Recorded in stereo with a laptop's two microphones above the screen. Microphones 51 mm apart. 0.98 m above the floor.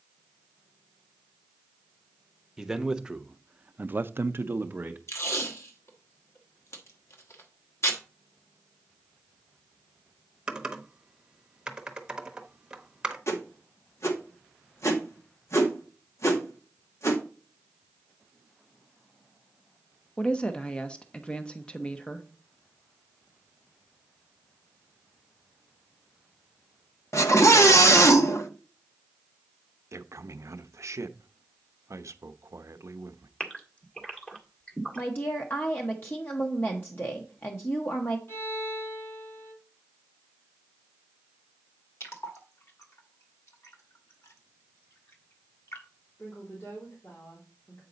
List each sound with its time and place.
2.6 s a man speaking: 5° right (ahead or behind), 1.1 m; by 5.0 s 40° right (ahead or behind), 0.7 m
5.1 s tape being pulled: 65° left (ahead or behind), 1.3 m
10.5 s typing on a keyboard: 15° right (ahead or behind), 0.8 m
13.3 s a whoosh: 70° left (ahead or behind), 1.7 m
20.2 s a woman speaking: 20° left (ahead or behind), 0.9 m
27.1 s a scream: 80° left, 1.2 m
29.9 s a man speaking: 75° right (ahead or behind), 0.6 m
33.4 s a gasp: 20° left (ahead or behind), 1.7 m
35.0 s a woman speaking: 45° left (ahead or behind), 0.7 m
38.3 s a violin: 65° left (ahead or behind), 3 m
42.0 s a splash: 65° left (ahead or behind), 1.6 m
46.2 s a woman speaking: 65° left (ahead or behind), 3 m